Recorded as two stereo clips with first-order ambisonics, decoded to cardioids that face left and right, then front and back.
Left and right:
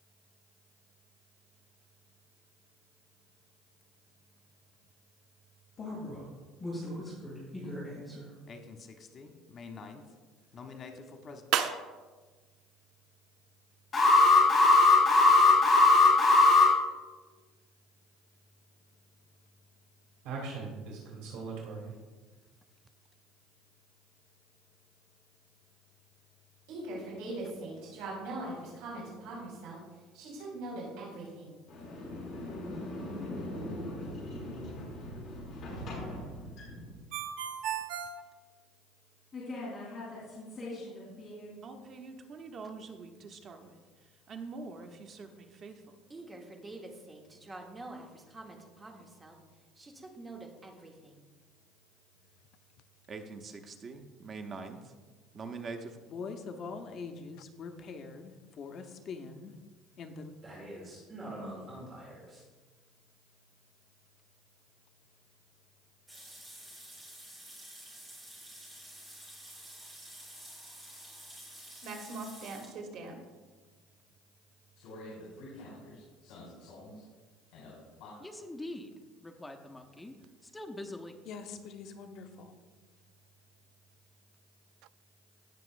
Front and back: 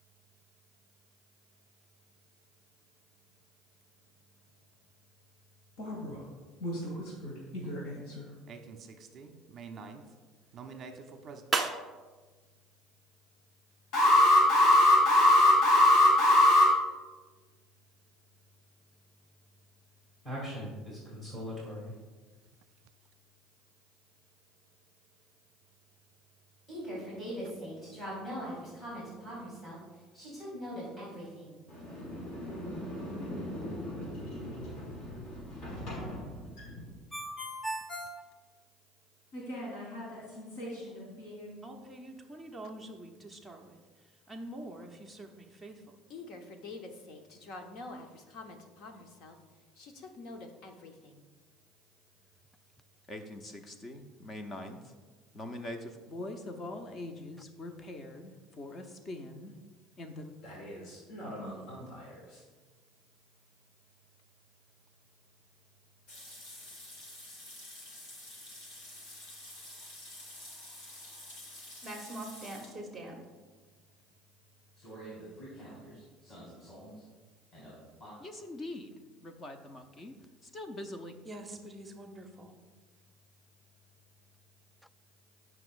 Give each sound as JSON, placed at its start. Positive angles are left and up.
{"t": 5.8, "sound": "a woman speaking", "azimuth_deg": 25, "distance_m": 2.0}
{"t": 8.5, "sound": "a man speaking", "azimuth_deg": 140, "distance_m": 0.9}
{"t": 11.5, "sound": "breaking glass", "azimuth_deg": -100, "distance_m": 0.7}
{"t": 13.9, "sound": "an alarm", "azimuth_deg": 20, "distance_m": 4.0}
{"t": 20.2, "sound": "a man speaking", "azimuth_deg": -75, "distance_m": 2.5}
{"t": 26.7, "sound": "a woman speaking", "azimuth_deg": -75, "distance_m": 3.5}
{"t": 31.7, "sound": "a sliding door", "azimuth_deg": 30, "distance_m": 5.0}
{"t": 37.1, "sound": "a ringtone", "azimuth_deg": -75, "distance_m": 0.7}
{"t": 39.3, "sound": "a woman speaking", "azimuth_deg": 15, "distance_m": 4.5}
{"t": 41.6, "sound": "a woman speaking", "azimuth_deg": -90, "distance_m": 0.8}
{"t": 46.1, "sound": "a woman speaking", "azimuth_deg": -15, "distance_m": 1.1}
{"t": 53.1, "sound": "a man speaking", "azimuth_deg": -50, "distance_m": 0.7}
{"t": 56.1, "sound": "a woman speaking", "azimuth_deg": 50, "distance_m": 0.8}
{"t": 60.4, "sound": "a man speaking", "azimuth_deg": -30, "distance_m": 2.0}
{"t": 66.1, "sound": "a running tap", "azimuth_deg": -10, "distance_m": 5.0}
{"t": 71.8, "sound": "a woman speaking", "azimuth_deg": -95, "distance_m": 1.6}
{"t": 74.8, "sound": "a man speaking", "azimuth_deg": 65, "distance_m": 3.5}
{"t": 78.2, "sound": "a woman speaking", "azimuth_deg": 15, "distance_m": 0.6}
{"t": 81.2, "sound": "a woman speaking", "azimuth_deg": 105, "distance_m": 0.8}